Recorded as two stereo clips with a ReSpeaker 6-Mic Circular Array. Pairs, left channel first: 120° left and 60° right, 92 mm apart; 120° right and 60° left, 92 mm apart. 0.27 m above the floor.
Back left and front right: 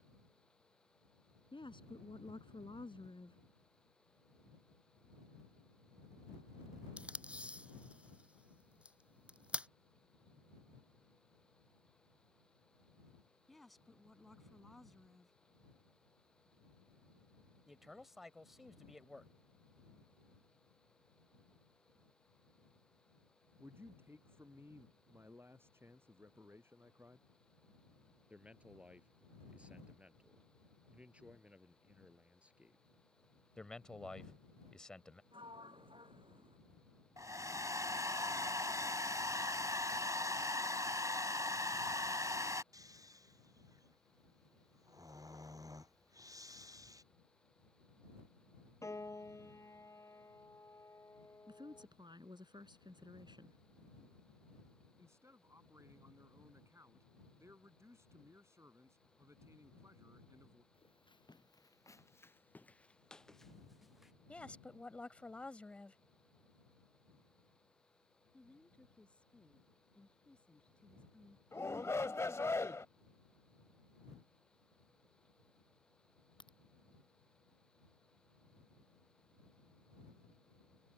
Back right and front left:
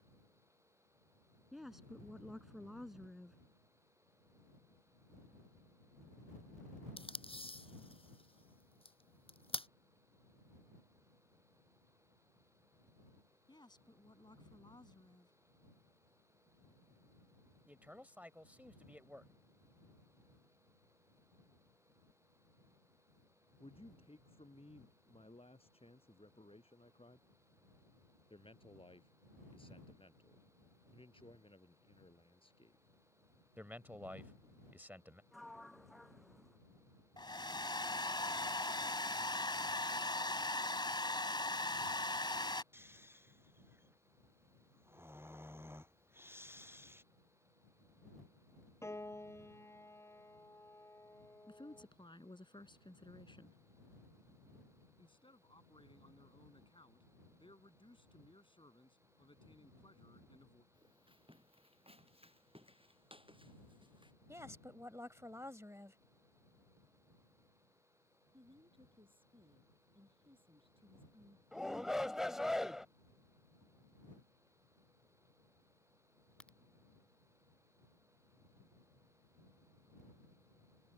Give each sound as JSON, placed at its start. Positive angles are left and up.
{"t": 1.5, "sound": "a woman speaking", "azimuth_deg": 145}
{"t": 7.0, "sound": "tape being pulled", "azimuth_deg": -140}
{"t": 13.5, "sound": "a woman speaking", "azimuth_deg": -150}
{"t": 17.7, "sound": "a man speaking", "azimuth_deg": 20}
{"t": 23.6, "sound": "a man speaking", "azimuth_deg": -125}
{"t": 28.3, "sound": "a man speaking", "azimuth_deg": -135}
{"t": 33.6, "sound": "a man speaking", "azimuth_deg": 55}
{"t": 35.3, "sound": "a sliding door", "azimuth_deg": -30}
{"t": 37.2, "sound": "a hair dryer", "azimuth_deg": -105}
{"t": 42.7, "sound": "snoring", "azimuth_deg": -5}
{"t": 48.8, "sound": "a piano", "azimuth_deg": 180}
{"t": 51.5, "sound": "a woman speaking", "azimuth_deg": -95}
{"t": 55.0, "sound": "a man speaking", "azimuth_deg": -115}
{"t": 60.7, "sound": "footsteps", "azimuth_deg": 95}
{"t": 64.3, "sound": "a woman speaking", "azimuth_deg": 55}
{"t": 68.3, "sound": "a woman speaking", "azimuth_deg": 40}
{"t": 71.5, "sound": "a shout", "azimuth_deg": 140}
{"t": 76.4, "sound": "a crack", "azimuth_deg": 160}